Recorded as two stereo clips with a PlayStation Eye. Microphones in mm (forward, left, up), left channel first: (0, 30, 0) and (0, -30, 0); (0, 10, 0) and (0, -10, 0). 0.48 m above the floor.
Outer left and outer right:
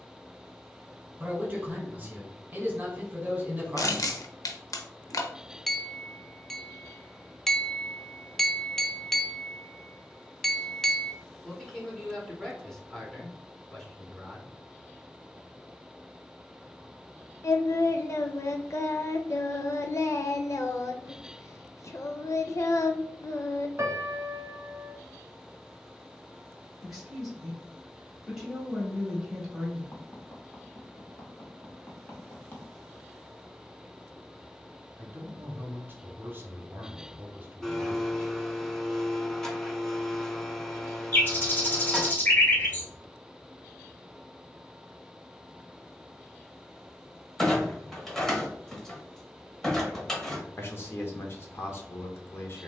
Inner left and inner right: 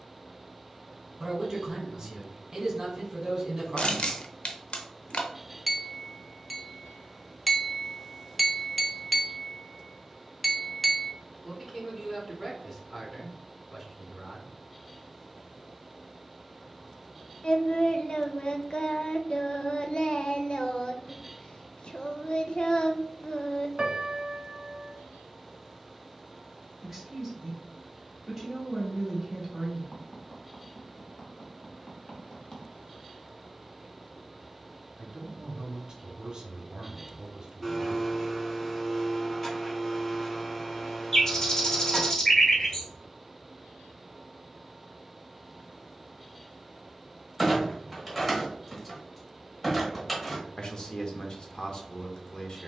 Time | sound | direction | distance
1.2 | a man speaking | 35° right (ahead or behind) | 1.6 m
3.8 | crushing | 70° left (ahead or behind) | 0.7 m
5.7 | a clink | 5° left (ahead or behind) | 0.7 m
11.4 | a man speaking | 10° left (ahead or behind) | 1.4 m
17.4 | singing | 55° left (ahead or behind) | 0.6 m
23.8 | a piano | 55° right (ahead or behind) | 0.8 m
26.8 | a woman speaking | 5° right (ahead or behind) | 2 m
29.9 | tapping | 30° left (ahead or behind) | 1.3 m
35.0 | a man speaking | 35° right (ahead or behind) | 1.1 m
37.6 | a blender | 10° left (ahead or behind) | 1.2 m
41.1 | a bird | 30° left (ahead or behind) | 1.4 m
47.4 | a clunk | 5° left (ahead or behind) | 1.4 m
50.6 | a man speaking | 40° left (ahead or behind) | 1.1 m